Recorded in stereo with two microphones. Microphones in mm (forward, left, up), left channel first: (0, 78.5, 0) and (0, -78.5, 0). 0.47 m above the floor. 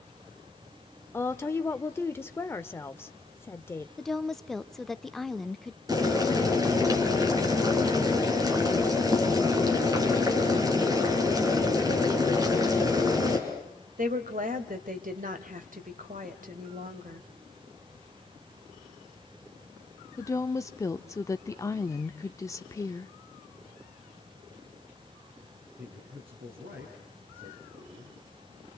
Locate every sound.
1.1 s a woman speaking: 15° left (ahead or behind), 1.1 m
4.0 s a woman speaking: centre (ahead or behind), 0.9 m
5.9 s boiling: 20° right (ahead or behind), 4.5 m
14.0 s a woman speaking: 60° right (ahead or behind), 2.0 m
20.2 s a woman speaking: 20° left (ahead or behind), 0.8 m
25.8 s a man speaking: 80° right, 5 m